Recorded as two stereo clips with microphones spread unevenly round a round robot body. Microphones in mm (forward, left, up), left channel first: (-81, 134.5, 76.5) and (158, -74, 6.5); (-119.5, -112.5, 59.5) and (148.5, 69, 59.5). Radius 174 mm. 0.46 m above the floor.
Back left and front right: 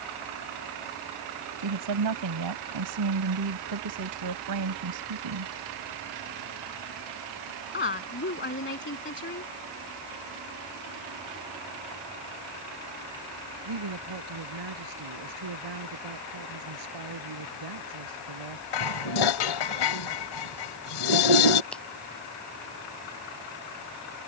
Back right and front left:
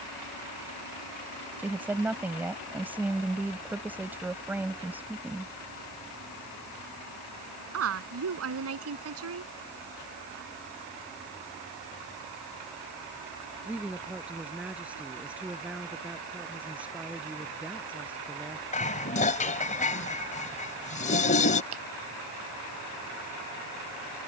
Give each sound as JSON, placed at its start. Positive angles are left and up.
{"t": 1.6, "sound": "a woman speaking", "azimuth_deg": -50}
{"t": 7.7, "sound": "a woman speaking", "azimuth_deg": 80}
{"t": 13.7, "sound": "a woman speaking", "azimuth_deg": -50}
{"t": 18.7, "sound": "dishes clattering", "azimuth_deg": 145}
{"t": 21.7, "sound": "a finger snap", "azimuth_deg": 50}